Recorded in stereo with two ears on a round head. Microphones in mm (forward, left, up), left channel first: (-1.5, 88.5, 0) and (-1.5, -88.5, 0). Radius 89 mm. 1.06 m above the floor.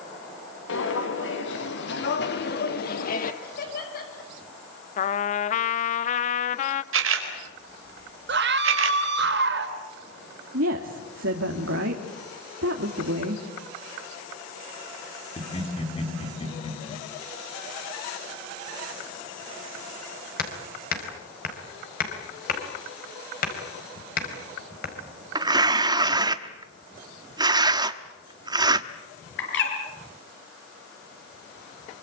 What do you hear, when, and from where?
0.7 s footsteps: 70° left (ahead or behind), 3.5 m; by 3.3 s 45° left (ahead or behind), 1.9 m
3.4 s laughter: 50° left (ahead or behind), 8 m
5.0 s a trumpet: 35° left (ahead or behind), 0.7 m
6.9 s a camera shutter: 70° right (ahead or behind), 4 m
8.3 s a scream: 60° right (ahead or behind), 3.5 m
10.5 s a woman speaking: 70° right (ahead or behind), 2.5 m
15.4 s laughter: 30° left (ahead or behind), 4 m
20.4 s hammering: 50° left (ahead or behind), 4.5 m
25.4 s tearing paper: 20° right (ahead or behind), 1.1 m
29.4 s a bird: 65° left (ahead or behind), 8.5 m